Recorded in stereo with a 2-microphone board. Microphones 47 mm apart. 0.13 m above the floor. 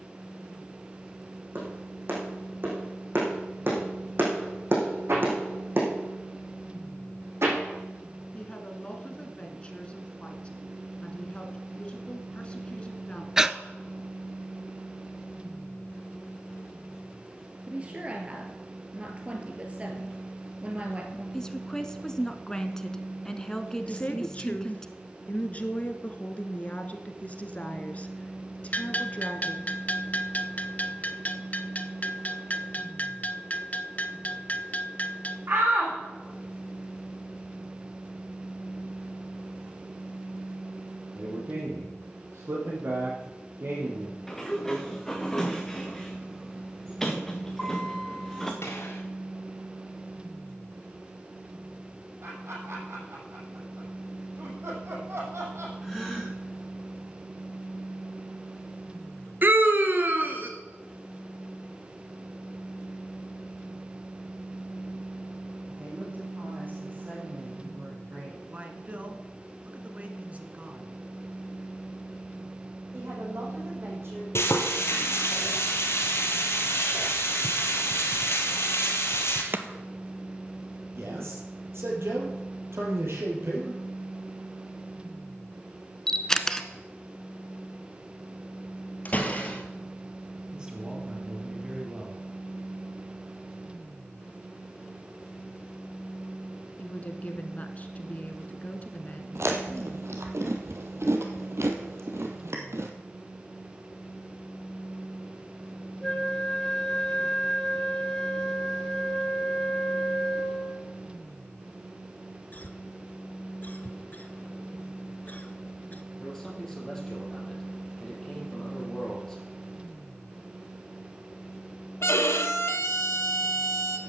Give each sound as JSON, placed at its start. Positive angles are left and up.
{"t": 1.6, "sound": "a clap", "side_deg": -50, "distance_m": 5.5}
{"t": 5.1, "sound": "hammering", "side_deg": -70, "distance_m": 7.0}
{"t": 8.3, "sound": "a woman speaking", "side_deg": 25, "distance_m": 1.8}
{"t": 13.4, "sound": "breathing", "side_deg": -15, "distance_m": 0.6}
{"t": 17.7, "sound": "a woman speaking", "side_deg": -25, "distance_m": 2.5}
{"t": 21.3, "sound": "a woman speaking", "side_deg": 10, "distance_m": 1.1}
{"t": 23.9, "sound": "a woman speaking", "side_deg": 30, "distance_m": 1.4}
{"t": 28.7, "sound": "a bell", "side_deg": 30, "distance_m": 0.7}
{"t": 35.5, "sound": "a shout", "side_deg": -65, "distance_m": 5.5}
{"t": 41.1, "sound": "a man speaking", "side_deg": -70, "distance_m": 3.5}
{"t": 44.3, "sound": "a sliding door", "side_deg": 10, "distance_m": 2.5}
{"t": 48.6, "sound": "a gunshot", "side_deg": 70, "distance_m": 5.0}
{"t": 52.2, "sound": "laughter", "side_deg": -75, "distance_m": 6.5}
{"t": 55.8, "sound": "a gasp", "side_deg": 0, "distance_m": 5.5}
{"t": 59.4, "sound": "a scream", "side_deg": -45, "distance_m": 1.9}
{"t": 65.7, "sound": "a woman speaking", "side_deg": -45, "distance_m": 5.5}
{"t": 68.5, "sound": "a man speaking", "side_deg": -35, "distance_m": 1.6}
{"t": 72.9, "sound": "a woman speaking", "side_deg": -55, "distance_m": 7.0}
{"t": 74.3, "sound": "frying", "side_deg": 70, "distance_m": 2.5}
{"t": 79.5, "sound": "chopping", "side_deg": -50, "distance_m": 0.8}
{"t": 81.0, "sound": "a man speaking", "side_deg": -65, "distance_m": 4.5}
{"t": 86.1, "sound": "a camera shutter", "side_deg": 10, "distance_m": 0.9}
{"t": 89.0, "sound": "a door slam", "side_deg": 35, "distance_m": 2.0}
{"t": 90.5, "sound": "a man speaking", "side_deg": -20, "distance_m": 3.5}
{"t": 96.8, "sound": "a woman speaking", "side_deg": 30, "distance_m": 1.3}
{"t": 99.3, "sound": "chewing", "side_deg": -75, "distance_m": 1.6}
{"t": 106.0, "sound": "a flute", "side_deg": 15, "distance_m": 2.0}
{"t": 112.5, "sound": "a cough", "side_deg": 40, "distance_m": 1.5}
{"t": 116.2, "sound": "a man speaking", "side_deg": 10, "distance_m": 5.5}
{"t": 122.0, "sound": "a violin", "side_deg": 70, "distance_m": 1.0}